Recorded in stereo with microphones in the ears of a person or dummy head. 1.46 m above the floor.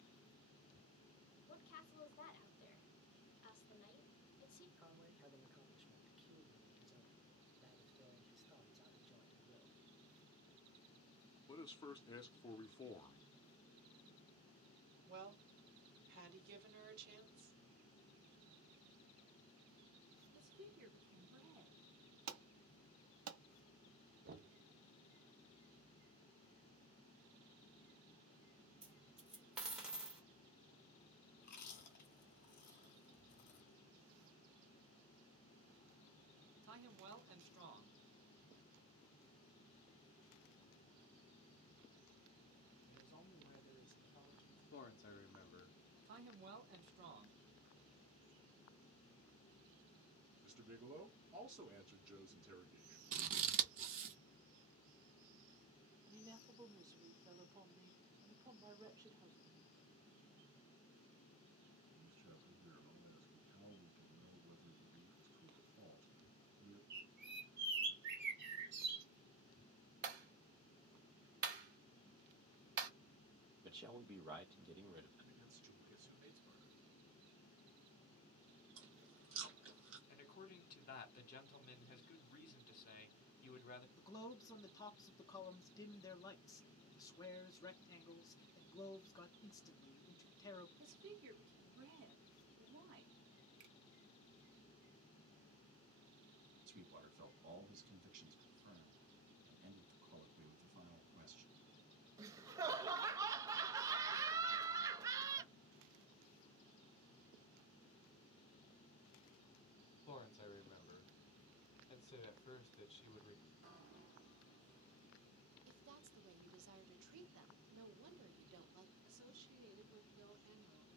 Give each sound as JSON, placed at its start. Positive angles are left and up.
{"t": 1.5, "sound": "a woman speaking", "side_deg": 45, "distance_m": 1.2}
{"t": 4.8, "sound": "a man speaking", "side_deg": -5, "distance_m": 0.9}
{"t": 11.5, "sound": "a man speaking", "side_deg": 25, "distance_m": 0.6}
{"t": 15.1, "sound": "a woman speaking", "side_deg": -55, "distance_m": 1.5}
{"t": 20.3, "sound": "a woman speaking", "side_deg": -70, "distance_m": 0.9}
{"t": 22.3, "sound": "an alarm", "side_deg": -70, "distance_m": 0.5}
{"t": 24.2, "sound": "knocking", "side_deg": -50, "distance_m": 0.5}
{"t": 28.8, "sound": "a dropped coin", "side_deg": -5, "distance_m": 1.0}
{"t": 31.4, "sound": "chewing", "side_deg": 55, "distance_m": 0.6}
{"t": 36.6, "sound": "a man speaking", "side_deg": -70, "distance_m": 0.9}
{"t": 42.9, "sound": "a woman speaking", "side_deg": 35, "distance_m": 1.1}
{"t": 44.7, "sound": "a man speaking", "side_deg": 55, "distance_m": 0.5}
{"t": 46.0, "sound": "a man speaking", "side_deg": -50, "distance_m": 0.5}
{"t": 50.4, "sound": "a man speaking", "side_deg": -30, "distance_m": 0.8}
{"t": 53.1, "sound": "scissors", "side_deg": -40, "distance_m": 0.5}
{"t": 56.0, "sound": "a woman speaking", "side_deg": -15, "distance_m": 0.5}
{"t": 61.9, "sound": "a man speaking", "side_deg": -75, "distance_m": 1.6}
{"t": 66.9, "sound": "a bird", "side_deg": -60, "distance_m": 1.1}
{"t": 70.0, "sound": "a clap", "side_deg": -50, "distance_m": 1.5}
{"t": 73.6, "sound": "a man speaking", "side_deg": -20, "distance_m": 0.5}
{"t": 75.2, "sound": "a man speaking", "side_deg": -80, "distance_m": 1.4}
{"t": 78.8, "sound": "chewing", "side_deg": -70, "distance_m": 1.1}
{"t": 80.1, "sound": "a man speaking", "side_deg": 50, "distance_m": 1.0}
{"t": 84.0, "sound": "a man speaking", "side_deg": 20, "distance_m": 0.7}
{"t": 90.8, "sound": "a woman speaking", "side_deg": -70, "distance_m": 1.5}
{"t": 93.6, "sound": "a finger snap", "side_deg": -60, "distance_m": 1.5}
{"t": 96.7, "sound": "a man speaking", "side_deg": -50, "distance_m": 1.8}
{"t": 102.2, "sound": "laughter", "side_deg": -20, "distance_m": 0.5}
{"t": 110.1, "sound": "a man speaking", "side_deg": 35, "distance_m": 0.9}
{"t": 113.4, "sound": "dripping", "side_deg": -45, "distance_m": 0.9}
{"t": 115.7, "sound": "a woman speaking", "side_deg": -75, "distance_m": 0.6}
{"t": 119.0, "sound": "a woman speaking", "side_deg": -80, "distance_m": 1.2}